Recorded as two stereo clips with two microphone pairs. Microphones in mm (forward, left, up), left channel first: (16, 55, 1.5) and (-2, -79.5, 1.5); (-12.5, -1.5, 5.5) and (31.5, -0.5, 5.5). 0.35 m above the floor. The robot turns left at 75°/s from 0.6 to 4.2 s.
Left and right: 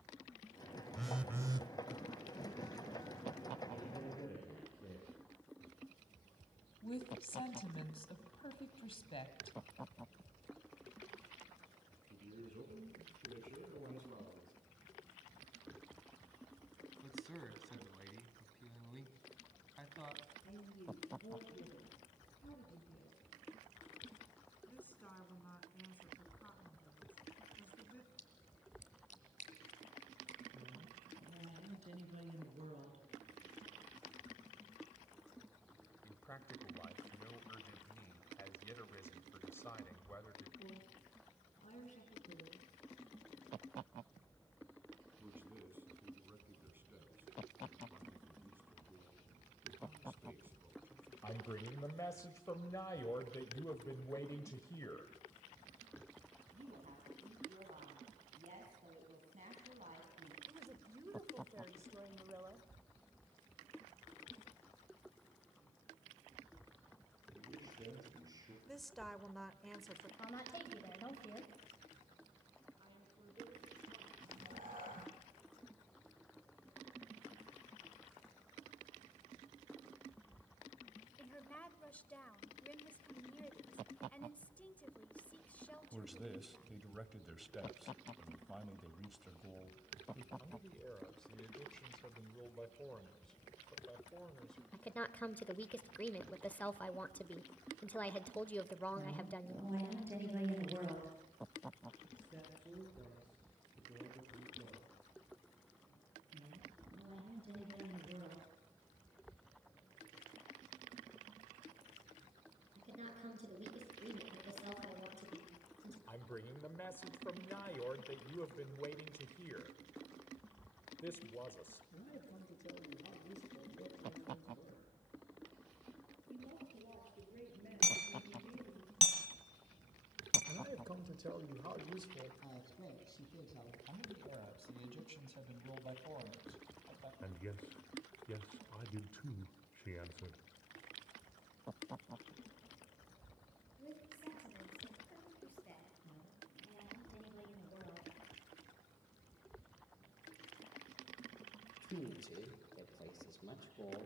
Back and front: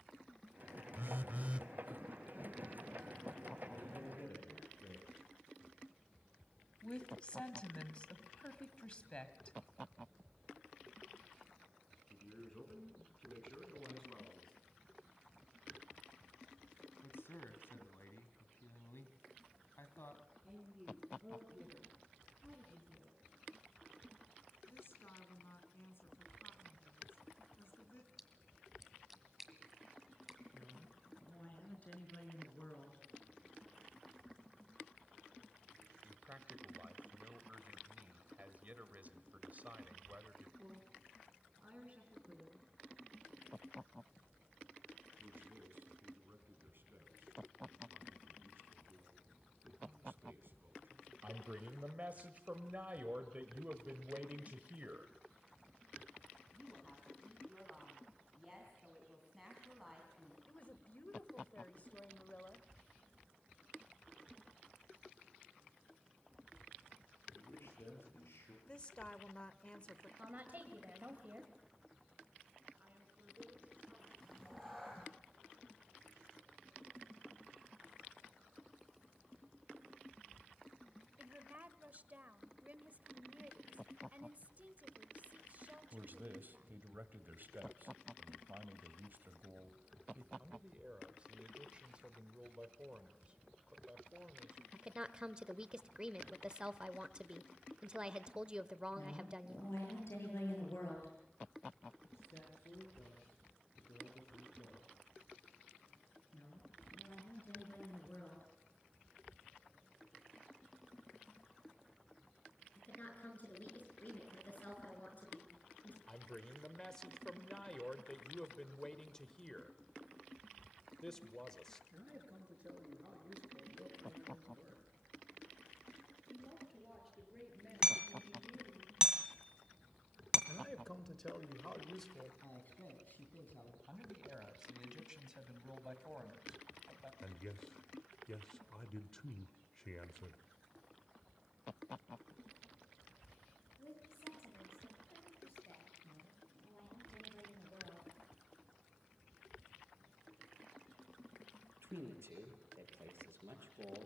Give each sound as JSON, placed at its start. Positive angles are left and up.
{"t": 0.9, "sound": "a phone buzzing", "azimuth_deg": 0, "distance_m": 0.6}
{"t": 3.7, "sound": "a man speaking", "azimuth_deg": -175, "distance_m": 7.0}
{"t": 6.8, "sound": "a woman speaking", "azimuth_deg": 120, "distance_m": 1.7}
{"t": 12.1, "sound": "a man speaking", "azimuth_deg": -105, "distance_m": 4.0}
{"t": 17.0, "sound": "a man speaking", "azimuth_deg": 175, "distance_m": 2.0}
{"t": 20.4, "sound": "a woman speaking", "azimuth_deg": 85, "distance_m": 5.0}
{"t": 24.7, "sound": "a woman speaking", "azimuth_deg": 160, "distance_m": 3.0}
{"t": 28.2, "sound": "a splash", "azimuth_deg": 85, "distance_m": 1.7}
{"t": 30.5, "sound": "a woman speaking", "azimuth_deg": -125, "distance_m": 5.5}
{"t": 36.0, "sound": "a man speaking", "azimuth_deg": 20, "distance_m": 1.9}
{"t": 40.6, "sound": "a woman speaking", "azimuth_deg": 55, "distance_m": 3.5}
{"t": 45.2, "sound": "a man speaking", "azimuth_deg": -25, "distance_m": 3.5}
{"t": 51.2, "sound": "a man speaking", "azimuth_deg": 25, "distance_m": 1.4}
{"t": 56.5, "sound": "a woman speaking", "azimuth_deg": -90, "distance_m": 3.5}
{"t": 60.5, "sound": "a woman speaking", "azimuth_deg": -150, "distance_m": 1.3}
{"t": 67.3, "sound": "a man speaking", "azimuth_deg": -160, "distance_m": 9.0}
{"t": 68.7, "sound": "a woman speaking", "azimuth_deg": 170, "distance_m": 0.9}
{"t": 70.2, "sound": "a woman speaking", "azimuth_deg": 25, "distance_m": 1.9}
{"t": 72.8, "sound": "a woman speaking", "azimuth_deg": -45, "distance_m": 5.0}
{"t": 74.2, "sound": "a cat meowing", "azimuth_deg": -100, "distance_m": 6.5}
{"t": 81.2, "sound": "a woman speaking", "azimuth_deg": 10, "distance_m": 1.1}
{"t": 85.9, "sound": "a man speaking", "azimuth_deg": -10, "distance_m": 1.6}
{"t": 90.4, "sound": "a man speaking", "azimuth_deg": 0, "distance_m": 1.3}
{"t": 94.7, "sound": "a woman speaking", "azimuth_deg": 20, "distance_m": 0.8}
{"t": 99.0, "sound": "a woman speaking", "azimuth_deg": -170, "distance_m": 8.5}
{"t": 102.1, "sound": "a man speaking", "azimuth_deg": -175, "distance_m": 6.5}
{"t": 106.3, "sound": "a woman speaking", "azimuth_deg": -140, "distance_m": 5.5}
{"t": 112.8, "sound": "a woman speaking", "azimuth_deg": -130, "distance_m": 6.0}
{"t": 116.1, "sound": "a man speaking", "azimuth_deg": 130, "distance_m": 1.2}
{"t": 121.9, "sound": "a man speaking", "azimuth_deg": 60, "distance_m": 6.5}
{"t": 126.3, "sound": "a woman speaking", "azimuth_deg": -80, "distance_m": 6.0}
{"t": 127.8, "sound": "hammering", "azimuth_deg": -70, "distance_m": 2.5}
{"t": 130.5, "sound": "a man speaking", "azimuth_deg": -100, "distance_m": 1.4}
{"t": 132.4, "sound": "a man speaking", "azimuth_deg": 140, "distance_m": 3.5}
{"t": 133.9, "sound": "a man speaking", "azimuth_deg": -70, "distance_m": 2.5}
{"t": 137.2, "sound": "a man speaking", "azimuth_deg": 135, "distance_m": 0.9}
{"t": 143.8, "sound": "a woman speaking", "azimuth_deg": 160, "distance_m": 8.0}
{"t": 146.0, "sound": "a woman speaking", "azimuth_deg": 120, "distance_m": 8.0}
{"t": 151.8, "sound": "a man speaking", "azimuth_deg": 20, "distance_m": 6.0}